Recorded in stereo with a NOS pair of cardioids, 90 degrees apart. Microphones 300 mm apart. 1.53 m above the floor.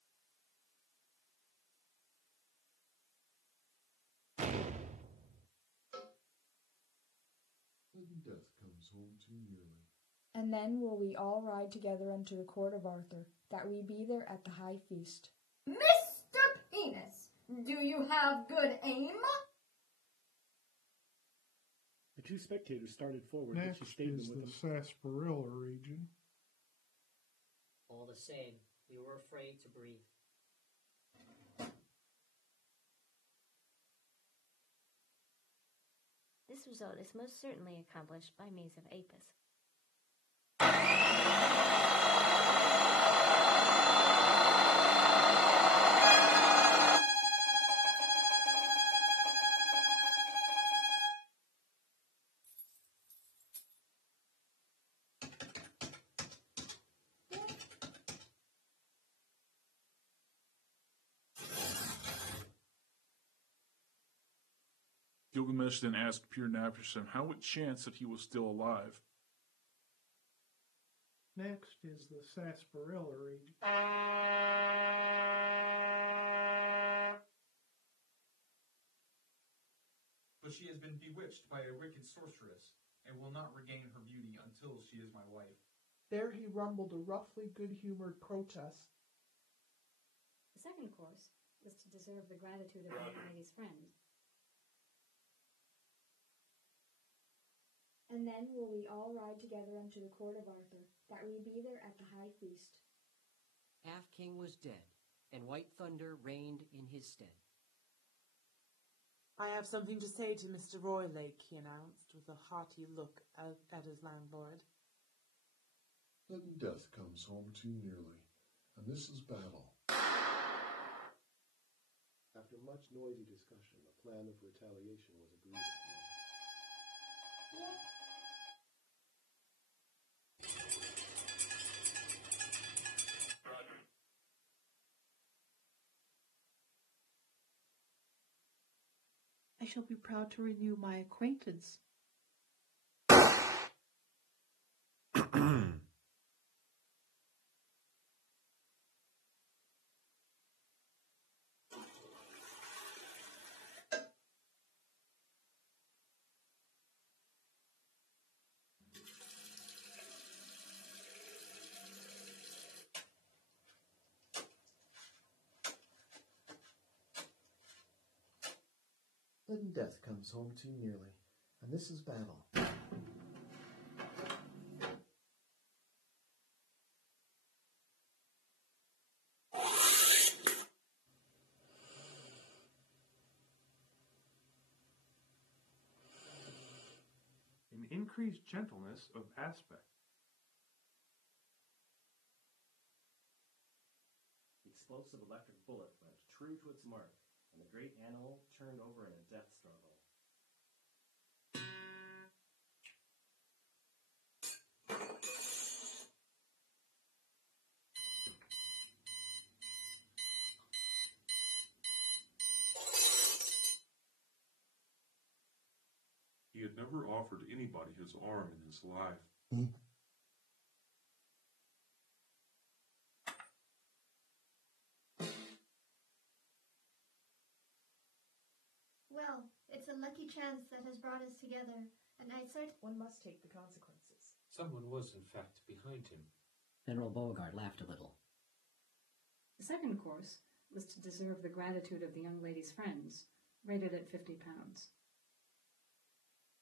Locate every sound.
4.4 s an explosion: 25° right, 0.5 m
5.9 s a cowbell: 65° right, 1.8 m
7.9 s a man speaking: 30° right, 4.5 m
10.3 s a woman speaking: 20° left, 0.7 m
15.7 s a shout: 10° left, 0.8 m
22.2 s a man speaking: 35° right, 0.7 m
23.5 s a man speaking: 30° left, 0.8 m
27.9 s a man speaking: 25° right, 3 m
31.1 s a drawer: 15° right, 2.5 m
36.5 s a woman speaking: 5° left, 0.8 m
40.6 s a blender: 5° right, 1.2 m
46.0 s a violin: 10° right, 2.5 m
52.4 s keys jangling: 30° right, 3.5 m
55.2 s typing on a keyboard: 20° right, 4 m
57.3 s a child speaking: 35° right, 1.0 m
61.4 s tearing paper: 15° right, 4 m
65.3 s a man speaking: 55° right, 0.7 m
71.4 s a man speaking: 5° left, 2 m
73.6 s a trumpet: 20° right, 4.5 m
80.4 s a man speaking: 40° right, 3.5 m
86.1 s a woman speaking: 5° right, 1.1 m
90.5 s a woman speaking: 20° right, 2.5 m
92.9 s a man speaking: 70° right, 1.9 m
98.1 s a woman speaking: 25° right, 1.5 m
103.8 s a man speaking: 70° right, 0.7 m
109.4 s a woman speaking: 15° right, 0.9 m
116.3 s a man speaking: 20° right, 3 m
119.9 s a clap: 65° right, 1.8 m
122.3 s a man speaking: straight ahead, 4 m
125.5 s a violin: 5° right, 2 m
127.5 s a child speaking: 5° right, 3 m
130.4 s a bird: 30° right, 0.8 m
133.4 s a man speaking: 55° right, 2.5 m
139.6 s a woman speaking: 35° right, 0.8 m
143.1 s a gunshot: 10° right, 0.5 m
145.1 s throat clearing: 60° right, 0.5 m
151.7 s a toilet flushing: 25° right, 2.5 m
153.9 s a cowbell: 35° right, 0.7 m
158.8 s a running tap: straight ahead, 1.5 m
162.9 s breathing: 25° right, 4 m
169.5 s a man speaking: 15° right, 1.6 m
172.6 s a sliding door: 60° right, 1.8 m
179.5 s a whoosh: 20° right, 1.1 m
181.1 s snoring: 20° right, 3.5 m
187.7 s a man speaking: 5° left, 2.0 m
194.7 s a man speaking: 65° right, 1.4 m
201.5 s a guitar: 50° right, 1.5 m
202.8 s a finger snap: 25° right, 4.5 m
204.4 s a clunk: 25° right, 2.5 m
207.9 s an alarm clock: 45° right, 2.5 m
212.8 s breaking glass: 30° right, 3 m
216.5 s a man speaking: 45° right, 1.7 m
219.5 s breathing: 15° right, 0.7 m
223.3 s a camera shutter: straight ahead, 1.7 m
225.2 s a snare drum: 15° right, 2 m
229.1 s a woman speaking: 45° right, 3 m
232.8 s a woman speaking: 15° right, 1.8 m
234.5 s a man speaking: 25° right, 4 m
236.9 s a man speaking: 20° left, 1.2 m
239.6 s a woman speaking: 35° right, 2.5 m